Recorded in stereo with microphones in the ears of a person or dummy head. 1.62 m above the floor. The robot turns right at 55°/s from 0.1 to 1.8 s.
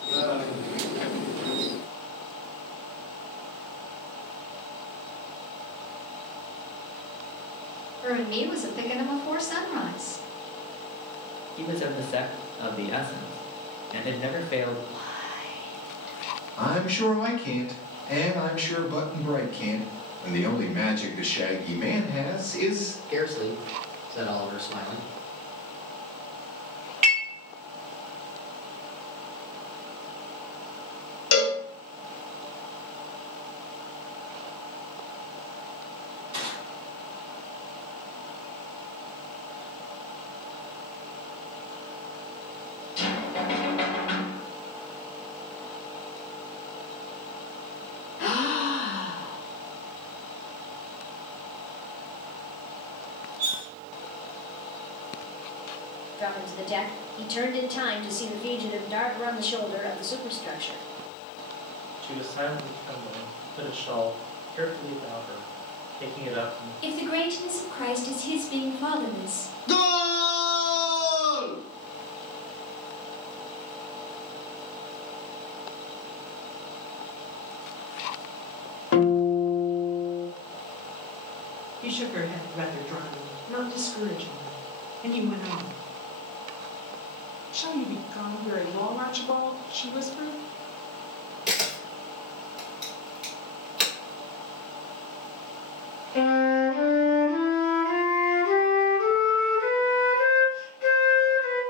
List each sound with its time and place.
0.1 s laughter: 105° right, 1.1 m; by 0.8 s 65° right, 1.1 m
8.0 s a woman speaking: 10° left (ahead or behind), 2.0 m
11.6 s a man speaking: 40° left (ahead or behind), 0.7 m
14.9 s whispering: centre (ahead or behind), 1.8 m
16.6 s a man speaking: 15° left (ahead or behind), 1.8 m
23.1 s a man speaking: centre (ahead or behind), 1.7 m
27.0 s dishes clattering: 35° right (ahead or behind), 1.2 m
31.3 s a cowbell: 85° left, 1.2 m
36.3 s crushing: 25° right (ahead or behind), 1.7 m
43.0 s knocking: 30° left (ahead or behind), 1.3 m
48.2 s a gasp: 65° left (ahead or behind), 0.7 m
53.4 s cutlery clinking: 10° right (ahead or behind), 1.6 m
56.2 s a woman speaking: 30° left (ahead or behind), 0.9 m
62.0 s a man speaking: 30° right (ahead or behind), 1.9 m
66.8 s a woman speaking: 30° left (ahead or behind), 1.3 m
69.7 s a shout: 65° left (ahead or behind), 0.8 m
78.9 s a guitar: 75° left (ahead or behind), 0.9 m
81.8 s a woman speaking: centre (ahead or behind), 1.1 m
87.5 s a woman speaking: 90° left, 0.7 m
91.5 s a camera shutter: 5° left (ahead or behind), 1.5 m
96.2 s a flute: 55° left (ahead or behind), 0.7 m